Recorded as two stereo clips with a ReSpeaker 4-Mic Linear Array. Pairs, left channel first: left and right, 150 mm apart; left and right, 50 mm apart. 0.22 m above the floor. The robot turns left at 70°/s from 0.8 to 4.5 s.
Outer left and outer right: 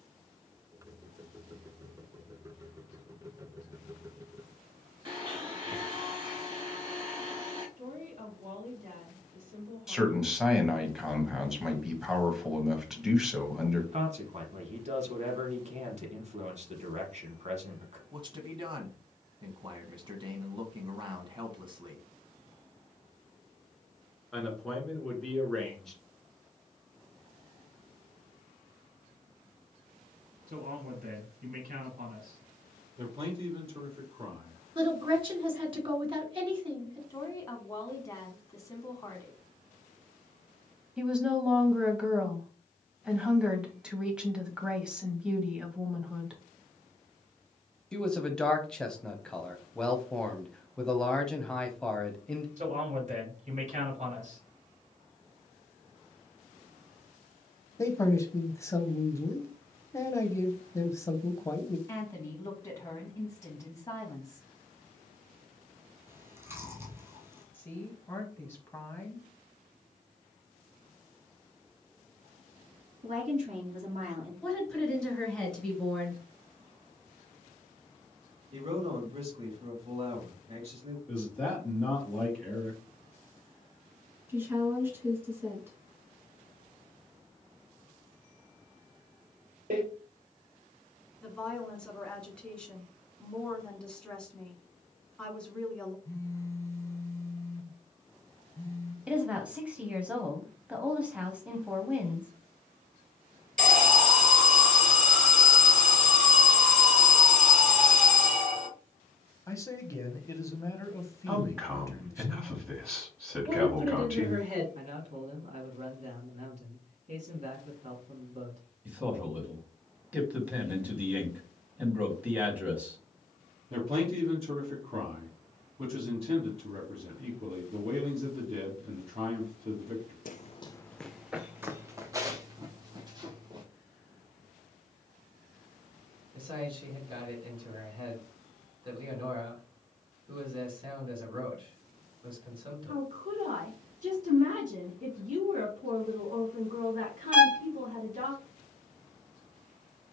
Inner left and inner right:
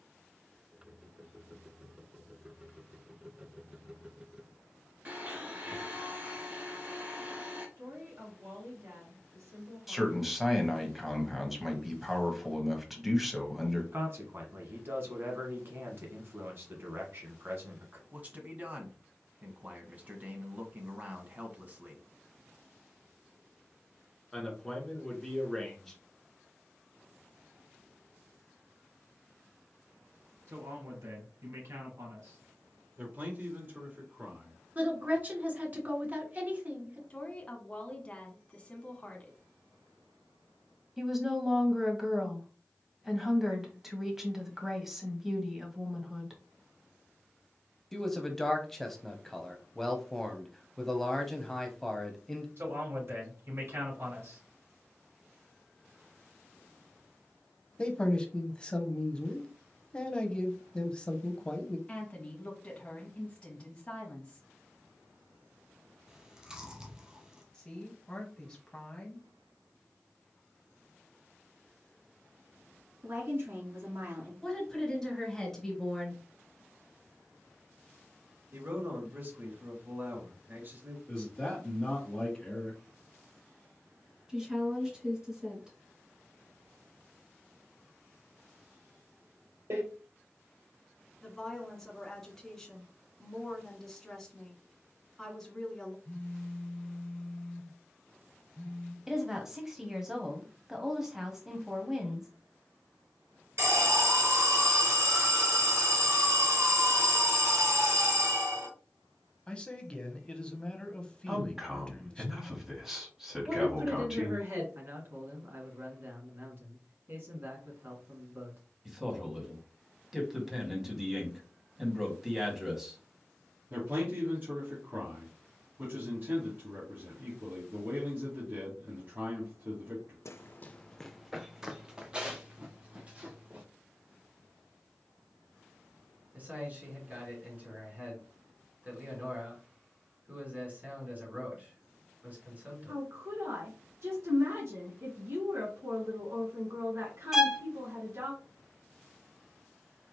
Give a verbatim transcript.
Certain cyanide compounds might be powerful enough to do so under. An appointment would be arranged. Go on with it. You may count upon us. They're plaintive and terrific cry. Little Gretchen has had to go without anything. The story of Wally Dad, the simple-hearted. He was no longer a girl, and hungered to reach into the grace and beauty of womanhood. She was of a dark chestnut color, well-formed, with a large and high forehead. In so onward then, you may count upon us. They furnished me with some amusement, and I give them something quite new. Anthony looked at her an instant in silence. See, aren't these prime? The wagon train was a mile. What had put it into her head to be born? He rode on briskly for a full hour, anxiously. Is that not like Eric? She challenged his dissent. The violence of her agitation more than distressed me. I was really a... It is about sixty years old, the oldest house in Four Winds. I say again, it is a matter of feeling. Oh, come, enough of this, said Cavalcanti. Put it into her head. I now told him I would run down the mountain, hasten back with help from the boat. He thought a little, dipped the pen into the ink, and wrote the address. Their plaintive and terrific cry, which was intended to represent equally the wailings of the dead and the triumph to the victor. Besides, she had got it into her head that Leonora, who was as sound as a roach, was consumptive. How could I? Just imagine if you were a poor little orphan girl that kind people had adopted.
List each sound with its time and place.
5.0 s a blender: 35° right (ahead or behind), 2 m
7.8 s a woman speaking: 65° right (ahead or behind), 3.5 m
9.9 s a man speaking: 5° right (ahead or behind), 1.3 m
13.9 s a man speaking: 50° right (ahead or behind), 1.7 m
18.1 s a man speaking: 30° right (ahead or behind), 1.4 m
24.3 s a man speaking: 5° left (ahead or behind), 2.5 m
30.5 s a man speaking: 75° right (ahead or behind), 3.5 m
33.0 s a man speaking: 40° right (ahead or behind), 2.5 m
34.8 s a woman speaking: 35° right (ahead or behind), 2.5 m
37.1 s a woman speaking: 20° left (ahead or behind), 1.6 m
41.0 s a woman speaking: 5° right (ahead or behind), 1.4 m
47.9 s a man speaking: 5° left (ahead or behind), 1.0 m
52.6 s a man speaking: 55° right (ahead or behind), 4 m
57.8 s a man speaking: 20° left (ahead or behind), 1.0 m
61.9 s a woman speaking: 20° left (ahead or behind), 1.3 m
66.1 s chewing: 15° right (ahead or behind), 1.3 m
67.5 s a woman speaking: 15° left (ahead or behind), 1.2 m
73.0 s a woman speaking: 55° right (ahead or behind), 3 m
74.4 s a woman speaking: 5° left (ahead or behind), 3 m
78.5 s a man speaking: 45° right (ahead or behind), 3 m
81.1 s a man speaking: 5° left (ahead or behind), 1.9 m
84.3 s a woman speaking: 15° right (ahead or behind), 2 m
89.7 s a door slam: 70° right (ahead or behind), 3.5 m
91.2 s a woman speaking: 5° left (ahead or behind), 2 m
96.0 s a phone buzzing: 20° left (ahead or behind), 1.1 m
99.1 s a woman speaking: 10° right (ahead or behind), 0.9 m
103.6 s an alarm: 60° right (ahead or behind), 4 m
109.5 s a man speaking: 20° left (ahead or behind), 1.0 m
111.3 s a man speaking: 15° right (ahead or behind), 1.6 m
113.5 s a woman speaking: 60° right (ahead or behind), 4 m
114.8 s a man speaking: 50° right (ahead or behind), 2.5 m
118.8 s a man speaking: 10° right (ahead or behind), 1.7 m
123.7 s a man speaking: 40° right (ahead or behind), 2 m
130.2 s running footsteps: 65° left (ahead or behind), 0.5 m; by 133.7 s 30° right (ahead or behind), 2.5 m
136.3 s a man speaking: 35° right (ahead or behind), 3 m
142.9 s a woman speaking: 60° right (ahead or behind), 2 m
147.3 s a violin: 10° right (ahead or behind), 0.7 m